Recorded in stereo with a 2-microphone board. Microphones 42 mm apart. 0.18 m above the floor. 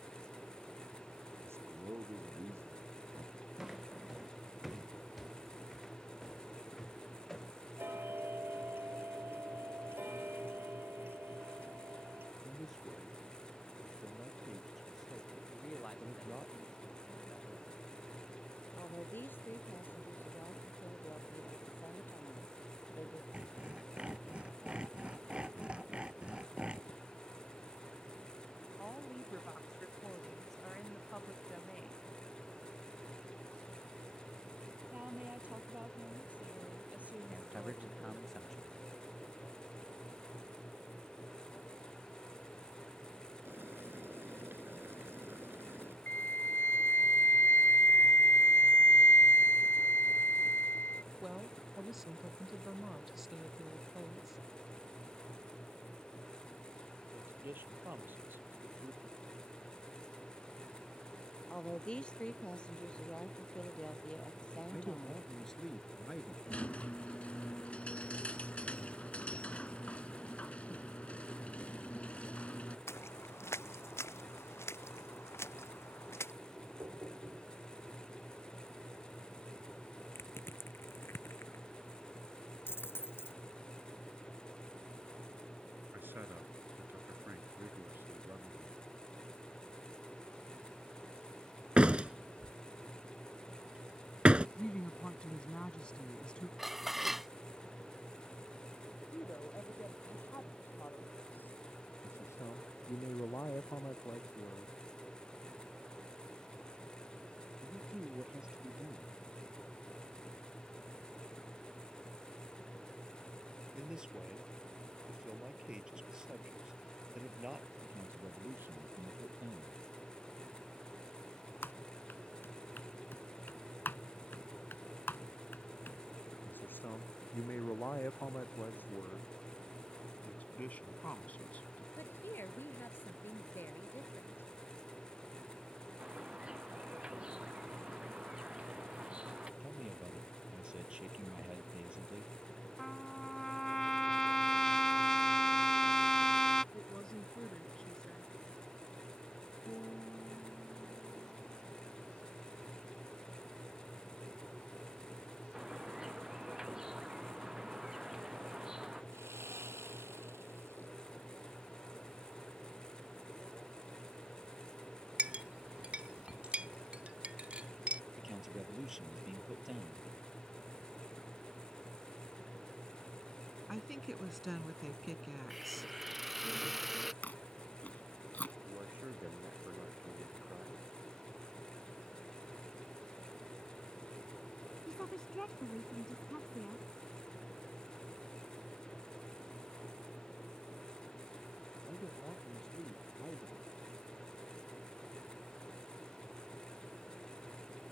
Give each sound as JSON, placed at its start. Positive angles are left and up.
{"t": 1.4, "sound": "a man speaking", "side_deg": -75}
{"t": 3.6, "sound": "footsteps", "side_deg": -10}
{"t": 7.8, "sound": "ticking", "side_deg": -60}
{"t": 12.4, "sound": "a man speaking", "side_deg": 0}
{"t": 15.5, "sound": "a man speaking", "side_deg": 15}
{"t": 18.8, "sound": "a woman speaking", "side_deg": 55}
{"t": 23.3, "sound": "sawing", "side_deg": -20}
{"t": 28.8, "sound": "a woman speaking", "side_deg": 10}
{"t": 34.9, "sound": "a woman speaking", "side_deg": -35}
{"t": 37.3, "sound": "a man speaking", "side_deg": 5}
{"t": 43.5, "sound": "boiling", "side_deg": -60}
{"t": 46.1, "sound": "a flute", "side_deg": 60}
{"t": 51.2, "sound": "a woman speaking", "side_deg": -10}
{"t": 57.1, "sound": "a man speaking", "side_deg": -50}
{"t": 61.5, "sound": "a woman speaking", "side_deg": 20}
{"t": 64.7, "sound": "a man speaking", "side_deg": 15}
{"t": 66.5, "sound": "a squeak", "side_deg": 30}
{"t": 72.9, "sound": "footsteps", "side_deg": 90}
{"t": 76.6, "sound": "knocking", "side_deg": -65}
{"t": 80.2, "sound": "crushing", "side_deg": 70}
{"t": 82.7, "sound": "a dropped coin", "side_deg": 60}
{"t": 85.9, "sound": "a man speaking", "side_deg": -55}
{"t": 91.8, "sound": "a door slam", "side_deg": -25}
{"t": 94.6, "sound": "a woman speaking", "side_deg": 25}
{"t": 96.6, "sound": "dishes clattering", "side_deg": -5}
{"t": 99.1, "sound": "a woman speaking", "side_deg": 45}
{"t": 102.0, "sound": "a man speaking", "side_deg": 80}
{"t": 107.6, "sound": "a man speaking", "side_deg": -25}
{"t": 113.7, "sound": "a man speaking", "side_deg": -15}
{"t": 117.8, "sound": "a man speaking", "side_deg": -50}
{"t": 121.6, "sound": "typing on a keyboard", "side_deg": 60}
{"t": 126.5, "sound": "a man speaking", "side_deg": 50}
{"t": 130.2, "sound": "a man speaking", "side_deg": 35}
{"t": 132.0, "sound": "a woman speaking", "side_deg": 55}
{"t": 136.0, "sound": "a bird", "side_deg": -25}
{"t": 139.6, "sound": "a man speaking", "side_deg": -20}
{"t": 142.8, "sound": "a trumpet", "side_deg": 15}
{"t": 146.7, "sound": "a woman speaking", "side_deg": 15}
{"t": 149.7, "sound": "a piano", "side_deg": 35}
{"t": 155.5, "sound": "a bird", "side_deg": -20}
{"t": 159.1, "sound": "sawing", "side_deg": -75}
{"t": 165.2, "sound": "a clink", "side_deg": -30}
{"t": 168.2, "sound": "a man speaking", "side_deg": -10}
{"t": 173.7, "sound": "a woman speaking", "side_deg": 0}
{"t": 175.5, "sound": "a hiss", "side_deg": -5}
{"t": 177.2, "sound": "chewing", "side_deg": 45}
{"t": 178.7, "sound": "a man speaking", "side_deg": -40}
{"t": 184.9, "sound": "a woman speaking", "side_deg": 15}
{"t": 191.8, "sound": "a man speaking", "side_deg": 10}